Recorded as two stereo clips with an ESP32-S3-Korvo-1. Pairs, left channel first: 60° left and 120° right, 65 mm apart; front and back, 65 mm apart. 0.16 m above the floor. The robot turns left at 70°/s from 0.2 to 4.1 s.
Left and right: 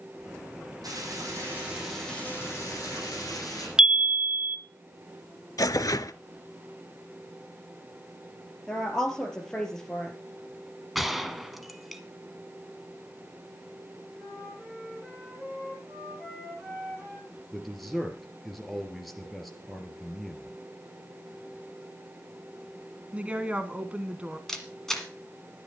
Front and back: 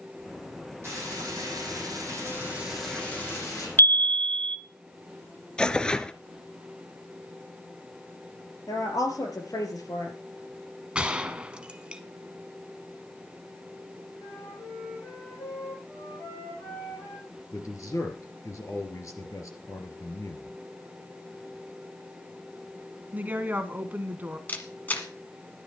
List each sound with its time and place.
0.8 s frying: 130° right, 7.5 m; by 3.7 s 30° left, 7.5 m
3.8 s a chime: 45° right, 0.7 m; by 4.6 s 70° right, 0.7 m
5.6 s tearing paper: 75° left, 0.6 m
8.7 s a woman speaking: 20° right, 3 m
10.9 s a gunshot: 155° left, 0.9 m
14.2 s a flute: 25° right, 8 m
17.5 s a man speaking: 30° right, 3 m
23.1 s a woman speaking: 165° right, 1.4 m
24.5 s a camera shutter: 15° right, 1.7 m